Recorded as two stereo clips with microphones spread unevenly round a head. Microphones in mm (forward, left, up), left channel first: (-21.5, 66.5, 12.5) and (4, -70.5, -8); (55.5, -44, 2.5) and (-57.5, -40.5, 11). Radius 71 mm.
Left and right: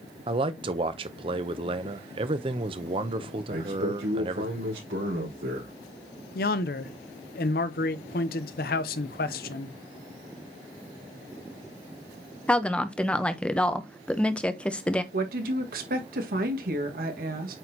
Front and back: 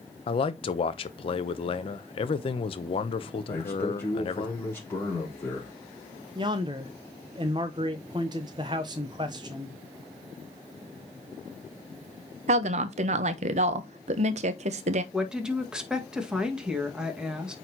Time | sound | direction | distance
0.3 | a man speaking | 25° right | 0.7 m
3.5 | a man speaking | 70° right | 3.5 m
6.3 | a man speaking | 115° left | 0.9 m
12.5 | a woman speaking | straight behind | 1.0 m
15.1 | a woman speaking | 100° right | 1.9 m